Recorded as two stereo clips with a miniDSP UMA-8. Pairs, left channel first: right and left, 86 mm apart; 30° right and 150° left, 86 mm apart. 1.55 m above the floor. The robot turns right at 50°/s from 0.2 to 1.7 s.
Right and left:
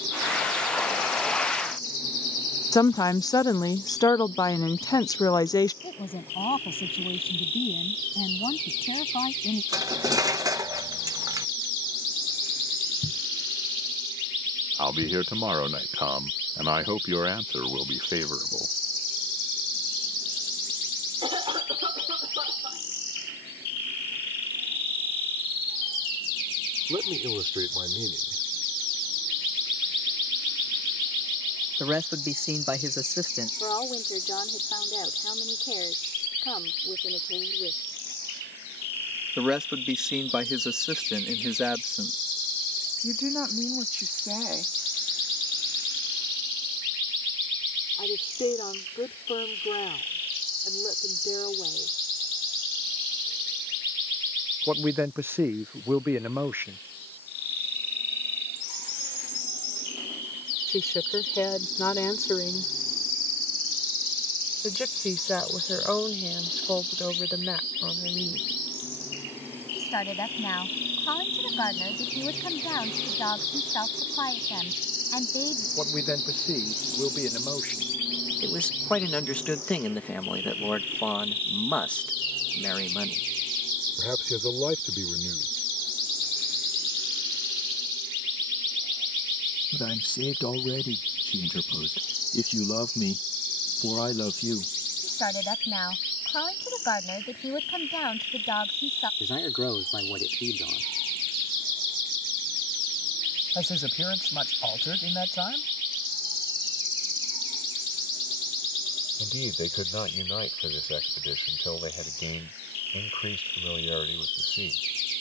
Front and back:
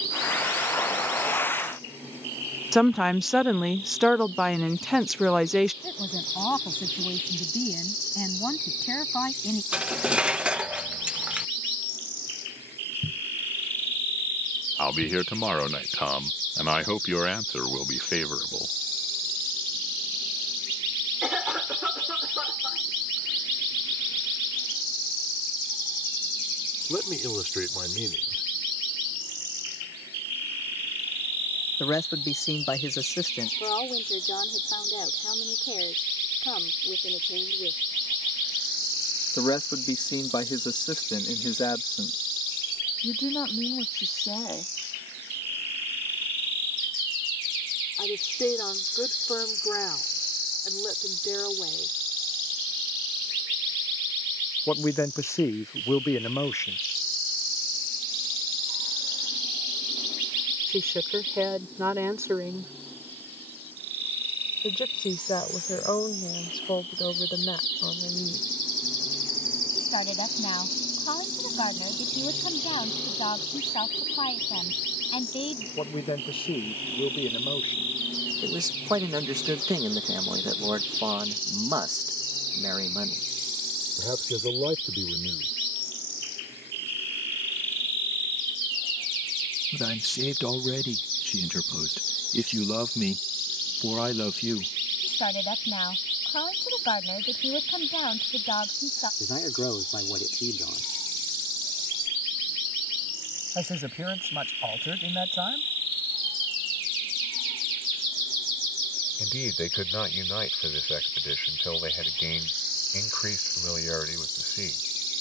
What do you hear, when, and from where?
2.7 s a woman speaking: 125° right
5.8 s a woman speaking: 100° right
9.7 s cutlery clinking: 80° left
13.0 s a thud: 150° left
14.8 s a man speaking: 55° left
21.2 s a cough: 70° left
26.9 s a man speaking: 60° left
31.8 s a man speaking: 30° left
33.6 s a woman speaking: 55° right
39.4 s a man speaking: 10° left
43.0 s a woman speaking: 15° left
48.0 s a woman speaking: 90° right
54.7 s a man speaking: 25° left
60.7 s a woman speaking: 150° right
64.6 s a woman speaking: straight ahead
69.8 s a woman speaking: 40° right
75.8 s a man speaking: 10° right
78.4 s a man speaking: 165° right
84.0 s a man speaking: straight behind
89.7 s a man speaking: 120° right
95.0 s a woman speaking: 45° right
99.2 s a man speaking: 45° right
103.5 s a man speaking: 145° right
109.2 s a man speaking: 100° right